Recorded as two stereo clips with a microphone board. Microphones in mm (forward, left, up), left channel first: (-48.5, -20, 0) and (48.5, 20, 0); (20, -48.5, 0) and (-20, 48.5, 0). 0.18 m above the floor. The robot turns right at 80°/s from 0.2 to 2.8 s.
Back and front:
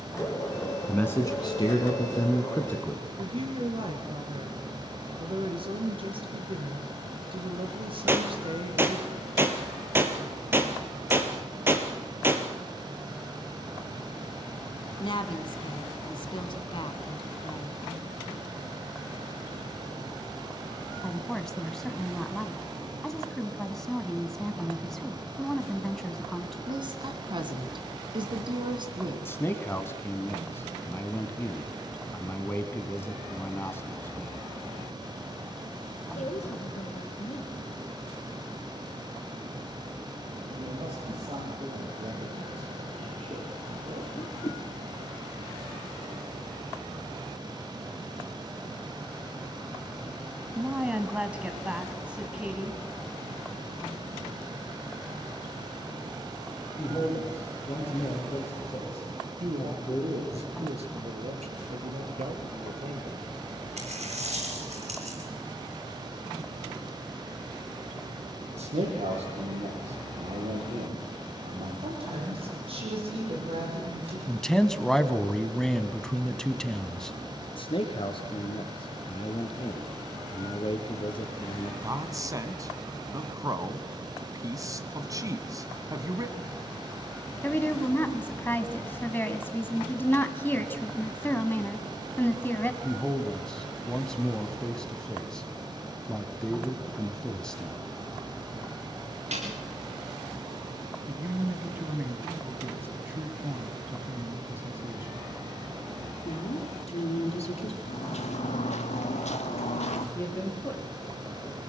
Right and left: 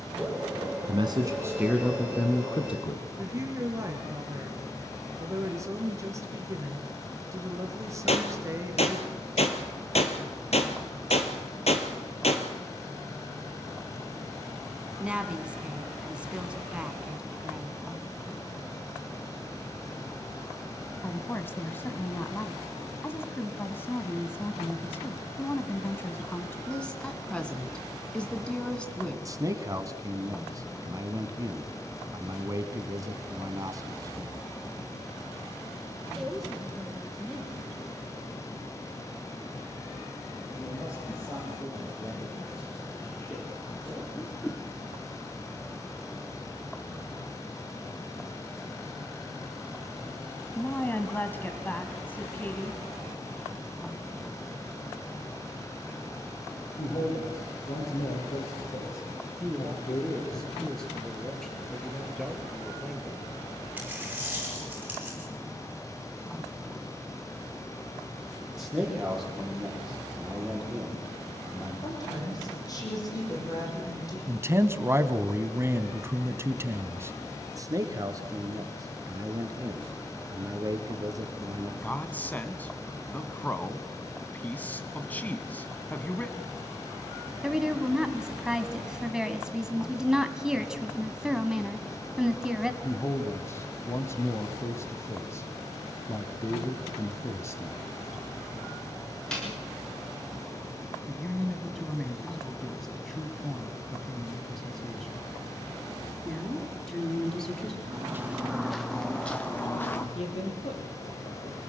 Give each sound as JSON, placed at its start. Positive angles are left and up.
{"t": 0.9, "sound": "a man speaking", "azimuth_deg": 125, "distance_m": 1.4}
{"t": 3.2, "sound": "a woman speaking", "azimuth_deg": 50, "distance_m": 3.0}
{"t": 8.1, "sound": "a gunshot", "azimuth_deg": -50, "distance_m": 2.0}
{"t": 15.0, "sound": "a woman speaking", "azimuth_deg": -170, "distance_m": 1.5}
{"t": 21.0, "sound": "a woman speaking", "azimuth_deg": -80, "distance_m": 1.0}
{"t": 26.7, "sound": "a woman speaking", "azimuth_deg": 10, "distance_m": 2.0}
{"t": 29.2, "sound": "a man speaking", "azimuth_deg": 145, "distance_m": 1.4}
{"t": 36.1, "sound": "a woman speaking", "azimuth_deg": -155, "distance_m": 3.5}
{"t": 40.5, "sound": "a man speaking", "azimuth_deg": -5, "distance_m": 4.5}
{"t": 44.1, "sound": "a whoosh", "azimuth_deg": -135, "distance_m": 1.8}
{"t": 50.5, "sound": "a woman speaking", "azimuth_deg": -35, "distance_m": 1.3}
{"t": 56.8, "sound": "a man speaking", "azimuth_deg": -95, "distance_m": 7.0}
{"t": 59.4, "sound": "a man speaking", "azimuth_deg": 15, "distance_m": 3.0}
{"t": 63.8, "sound": "a dropped coin", "azimuth_deg": 35, "distance_m": 8.0}
{"t": 68.6, "sound": "a man speaking", "azimuth_deg": 25, "distance_m": 8.0}
{"t": 71.8, "sound": "a woman speaking", "azimuth_deg": -10, "distance_m": 9.0}
{"t": 74.3, "sound": "a man speaking", "azimuth_deg": 120, "distance_m": 1.0}
{"t": 77.6, "sound": "a man speaking", "azimuth_deg": 170, "distance_m": 2.5}
{"t": 81.8, "sound": "a man speaking", "azimuth_deg": -5, "distance_m": 1.2}
{"t": 87.4, "sound": "a woman speaking", "azimuth_deg": 180, "distance_m": 1.2}
{"t": 92.8, "sound": "a man speaking", "azimuth_deg": -80, "distance_m": 1.1}
{"t": 99.3, "sound": "a snare drum", "azimuth_deg": 15, "distance_m": 9.0}
{"t": 101.1, "sound": "a man speaking", "azimuth_deg": 15, "distance_m": 1.4}
{"t": 106.2, "sound": "a woman speaking", "azimuth_deg": -150, "distance_m": 4.0}
{"t": 107.9, "sound": "footsteps", "azimuth_deg": 175, "distance_m": 0.9}
{"t": 110.2, "sound": "a man speaking", "azimuth_deg": -90, "distance_m": 4.5}